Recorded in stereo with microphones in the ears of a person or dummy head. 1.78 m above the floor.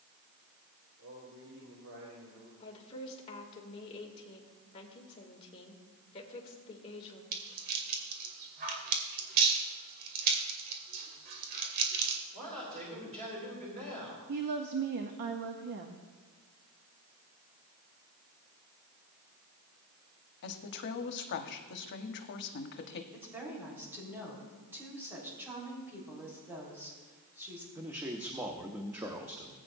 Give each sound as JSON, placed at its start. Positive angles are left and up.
{"t": 1.0, "sound": "a man speaking", "side_deg": -65, "distance_m": 2.5}
{"t": 2.6, "sound": "a woman speaking", "side_deg": 30, "distance_m": 2.0}
{"t": 7.3, "sound": "a rattle", "side_deg": -45, "distance_m": 2.0}
{"t": 12.3, "sound": "a man speaking", "side_deg": -40, "distance_m": 2.5}
{"t": 14.3, "sound": "a woman speaking", "side_deg": -45, "distance_m": 0.5}
{"t": 20.4, "sound": "a woman speaking", "side_deg": 55, "distance_m": 0.9}
{"t": 23.1, "sound": "a woman speaking", "side_deg": -10, "distance_m": 4.0}
{"t": 27.8, "sound": "a man speaking", "side_deg": -10, "distance_m": 0.7}